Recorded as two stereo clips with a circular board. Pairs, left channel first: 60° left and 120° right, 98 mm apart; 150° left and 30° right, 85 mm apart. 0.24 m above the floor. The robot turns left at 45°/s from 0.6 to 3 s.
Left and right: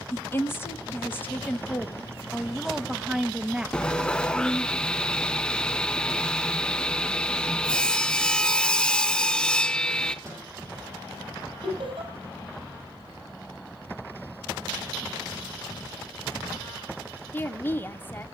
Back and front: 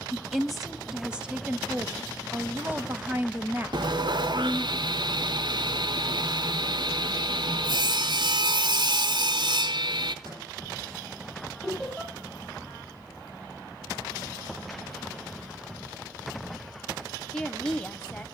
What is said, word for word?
The instant it has taken hold, a little behind the neck. Dear me, I said.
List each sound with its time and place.
0.1 s a woman speaking: 60° left, 1.0 m; by 4.7 s 50° right, 1.0 m
3.7 s sawing: 20° right, 0.7 m
10.2 s a door slam: 65° right, 6.5 m
11.6 s laughter: 120° right, 6.5 m
17.3 s a woman speaking: 80° left, 1.3 m